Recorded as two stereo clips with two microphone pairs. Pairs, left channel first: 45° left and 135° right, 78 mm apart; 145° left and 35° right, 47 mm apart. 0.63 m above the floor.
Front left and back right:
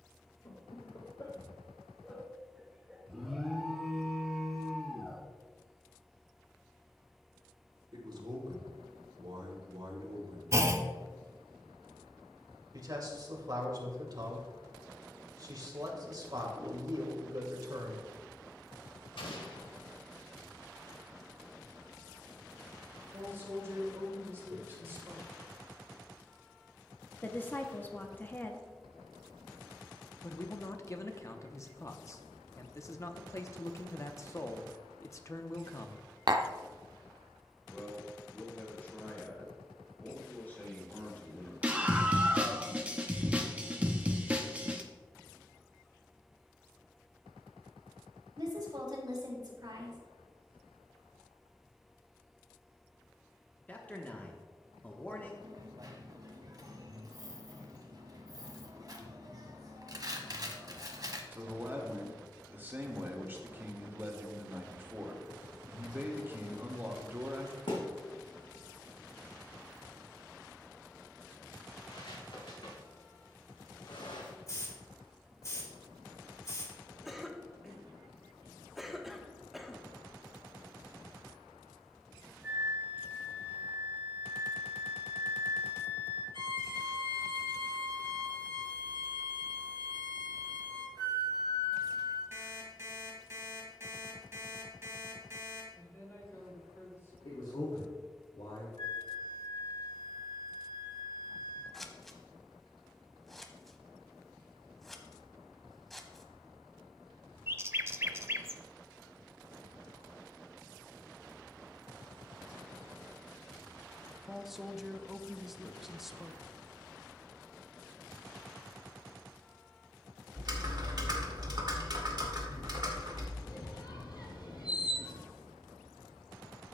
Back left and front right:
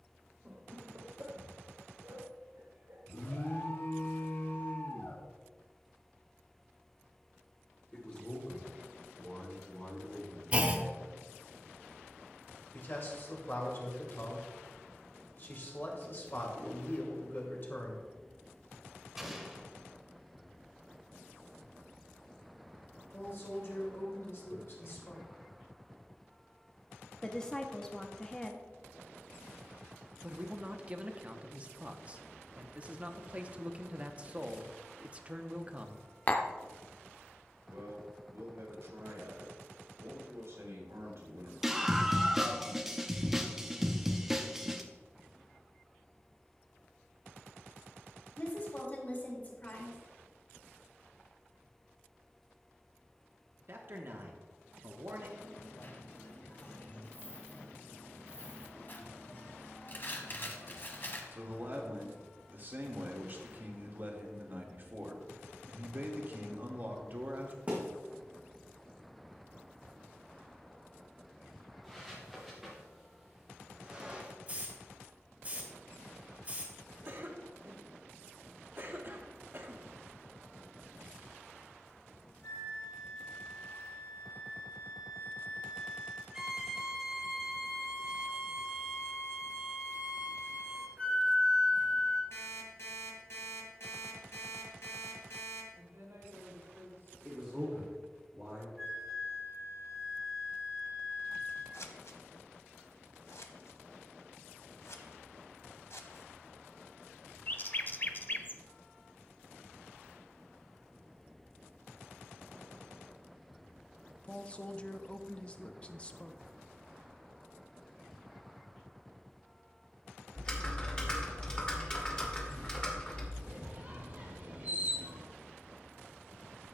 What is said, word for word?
Tests the flowers with her tongue. She selects a spot that will yield a good return. Old soldier opened his lips and spoke. The disciples walked ahead. But we will not give an account of his thoughts. And this is not the place to look into that soul. Its turn will come. Well, we'll have a try at it. Won't do us any harm to learn. Missus Fulton listened in surprise. Chapter nine. A warning. So the lad went the same way which the king had led him the night before. He bade the king unlock door after door. Tall soldier opened his lips and spoke.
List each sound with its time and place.
0.5 s laughter: 35° left, 1.1 m; by 3.0 s 60° right, 1.7 m
3.1 s an alarm: 140° left, 1.0 m
7.9 s a man speaking: 160° right, 2.5 m
10.5 s a clunk: 95° right, 0.7 m
12.7 s a man speaking: 175° right, 2 m
19.2 s an explosion: 50° left, 1.1 m
23.1 s a man speaking: 170° left, 3 m
27.2 s a woman speaking: 90° left, 0.6 m
30.2 s a man speaking: 15° left, 0.7 m
36.3 s tapping: 170° right, 0.7 m
37.7 s a man speaking: 25° right, 3.5 m
41.6 s a scream: 115° right, 0.6 m
48.4 s a woman speaking: 165° right, 3.5 m
53.7 s a man speaking: 25° right, 1.0 m
55.4 s a dropped coin: 175° right, 1.3 m
61.3 s a man speaking: 75° right, 1.5 m
67.7 s a thud: 30° left, 3 m
71.8 s footsteps: 55° left, 3.5 m; by 74.3 s 25° left, 1.4 m
74.5 s a hiss: 10° left, 1.8 m
77.0 s a cough: 50° right, 1.0 m
82.4 s a flute: 155° left, 3 m
86.3 s a violin: 120° right, 1.8 m
91.0 s a flute: 155° right, 2.0 m
92.3 s an alarm clock: 170° left, 2 m
95.8 s a woman speaking: 15° right, 2.5 m
97.2 s a man speaking: 40° left, 2 m
98.8 s a flute: 45° left, 3.5 m
101.7 s scissors: 135° left, 0.9 m
107.5 s a bird: 175° left, 0.5 m
114.2 s a man speaking: 155° left, 0.6 m
120.3 s typing on a keyboard: 150° right, 2.0 m
123.4 s a squeak: 15° left, 1.3 m